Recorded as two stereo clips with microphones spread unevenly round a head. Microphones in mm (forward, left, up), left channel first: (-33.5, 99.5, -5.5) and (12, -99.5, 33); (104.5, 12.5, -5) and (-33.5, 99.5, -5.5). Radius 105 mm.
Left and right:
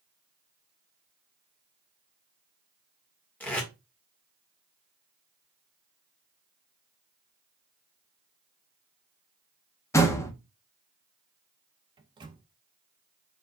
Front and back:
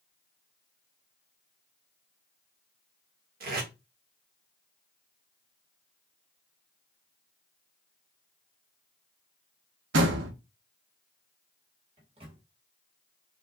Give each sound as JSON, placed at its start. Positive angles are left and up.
{"t": 3.4, "sound": "tape being pulled", "azimuth_deg": 180, "distance_m": 1.6}
{"t": 9.9, "sound": "a door slam", "azimuth_deg": 180, "distance_m": 0.8}
{"t": 12.0, "sound": "a microwave", "azimuth_deg": -145, "distance_m": 0.9}